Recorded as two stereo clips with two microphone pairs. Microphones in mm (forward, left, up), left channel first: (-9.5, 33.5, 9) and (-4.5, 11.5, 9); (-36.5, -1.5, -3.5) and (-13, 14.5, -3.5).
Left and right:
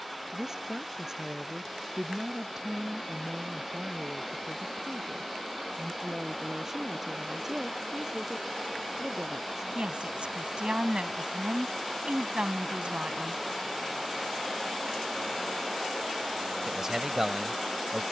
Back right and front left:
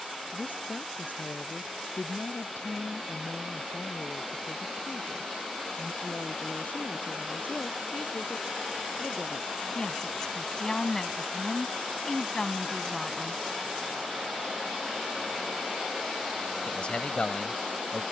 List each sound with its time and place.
0.3 s a woman speaking: 140° right
6.0 s a woman speaking: 150° right
9.8 s a woman speaking: 80° right
16.7 s a man speaking: 130° right